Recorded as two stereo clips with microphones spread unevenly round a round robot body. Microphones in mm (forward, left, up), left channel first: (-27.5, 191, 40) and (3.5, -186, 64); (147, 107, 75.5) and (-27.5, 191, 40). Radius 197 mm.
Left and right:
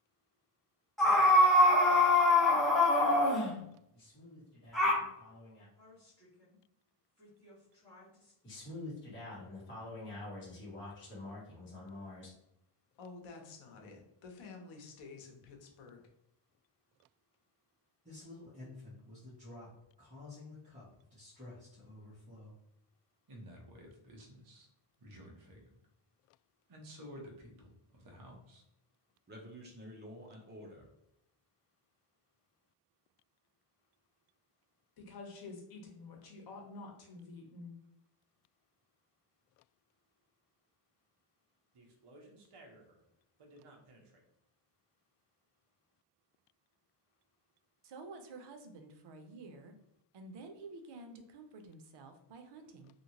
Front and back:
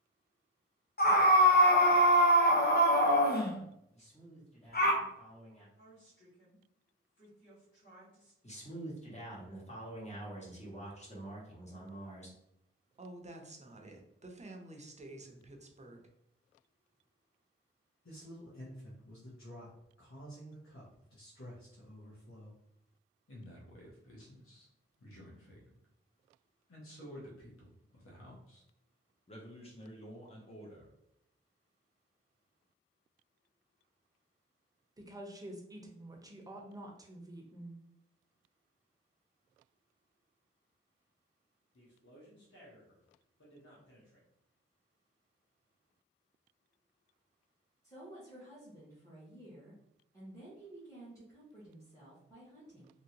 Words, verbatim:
He smoothed it out in the following hours as he watched the markings on Mars. Oh, that's not it. The family stays in Pittsburgh. This little infant was the drop causing the cup of distress to overflow. In that way of business, rejoined Fagin. And so are the people of the house. Revolutionary law and order. Because she has eaten what she ought not to have eaten. The explosion staggered her, but did not penetrate. So was her husband for a year, and then he began to comfort himself by hunting.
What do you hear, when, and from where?
1.0 s a scream: 10° left, 0.9 m
3.9 s a man speaking: 35° left, 1.4 m
5.8 s a woman speaking: straight ahead, 1.6 m
8.4 s a man speaking: 35° left, 1.5 m
13.0 s a woman speaking: 95° left, 0.8 m
18.1 s a man speaking: 15° right, 1.1 m
23.3 s a man speaking: 45° right, 0.8 m
29.3 s a man speaking: 60° right, 0.6 m
35.0 s a woman speaking: 90° left, 1.0 m
41.7 s a man speaking: 65° right, 0.8 m
47.8 s a woman speaking: 110° right, 0.5 m